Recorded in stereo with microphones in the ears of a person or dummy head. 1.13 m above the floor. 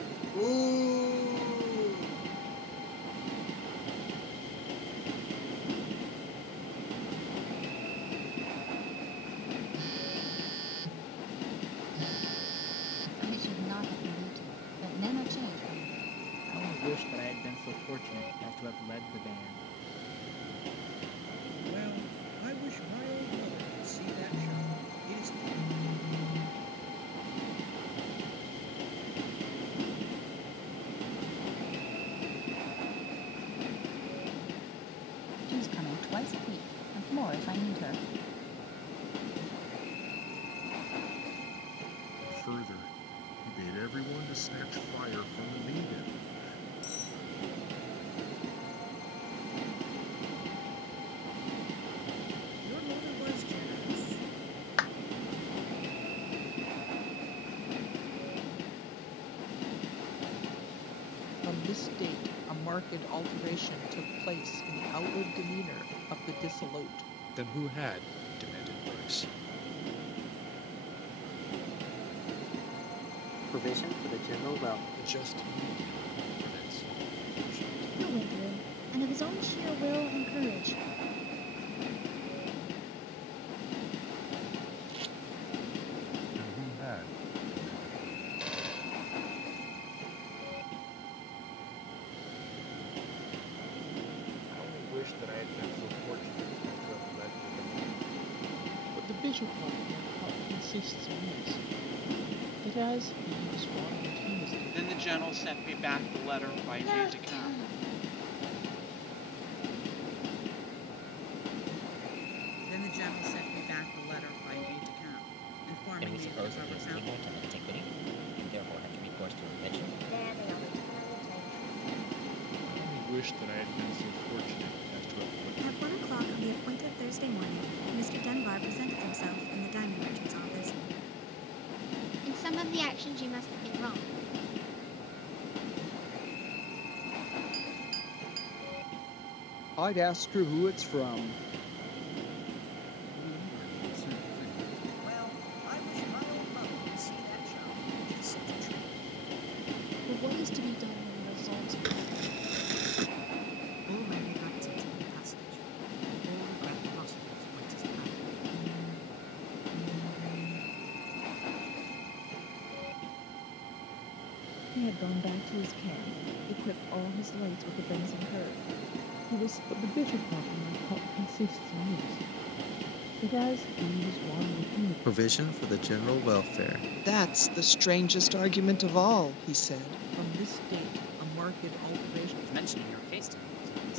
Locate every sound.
0.3 s a shout: 10° left (ahead or behind); by 2.2 s 70° left (ahead or behind)
9.8 s a phone buzzing: 80° right
13.2 s a woman speaking: 15° right (ahead or behind)
16.5 s a man speaking: 10° left (ahead or behind)
21.7 s a man speaking: 70° right (ahead or behind)
24.3 s a phone buzzing: 60° left (ahead or behind)
35.5 s a woman speaking: 15° left (ahead or behind)
42.2 s a man speaking: 65° left (ahead or behind)
46.8 s cutlery clinking: 85° left
52.6 s a woman speaking: 60° right (ahead or behind)
54.8 s a clap: 80° left
61.5 s a woman speaking: 15° left (ahead or behind)
67.4 s a man speaking: centre (ahead or behind)
73.5 s a man speaking: 10° left (ahead or behind)
75.0 s a man speaking: 60° left (ahead or behind)
78.0 s a woman speaking: 10° right (ahead or behind)
84.9 s tape being pulled: 30° right (ahead or behind)
86.4 s a man speaking: 10° right (ahead or behind)
88.4 s a gunshot: centre (ahead or behind)
94.5 s a man speaking: 25° right (ahead or behind)
99.0 s a woman speaking: 25° right (ahead or behind)
104.7 s a woman speaking: 5° left (ahead or behind)
106.8 s a child speaking: 70° left (ahead or behind)
112.7 s a woman speaking: 65° left (ahead or behind)
116.0 s a man speaking: 40° right (ahead or behind)
120.1 s a woman speaking: 65° left (ahead or behind)
122.7 s a man speaking: 40° right (ahead or behind)
125.6 s a woman speaking: 60° right (ahead or behind)
132.2 s a woman speaking: 5° left (ahead or behind)
137.5 s a clink: 70° right (ahead or behind)
139.8 s a woman speaking: 10° left (ahead or behind)
143.2 s a man speaking: 65° left (ahead or behind)
145.0 s a man speaking: 65° left (ahead or behind)
150.1 s a woman speaking: 45° right (ahead or behind)
151.8 s crumpling: 70° right (ahead or behind)
153.9 s a man speaking: 65° right (ahead or behind)
158.5 s a phone buzzing: 85° left
164.8 s a woman speaking: 50° left (ahead or behind)
169.7 s a woman speaking: 10° left (ahead or behind)
175.1 s a man speaking: 70° left (ahead or behind)
177.1 s a woman speaking: 35° left (ahead or behind)
180.2 s a woman speaking: 60° right (ahead or behind)
182.4 s a man speaking: 65° left (ahead or behind)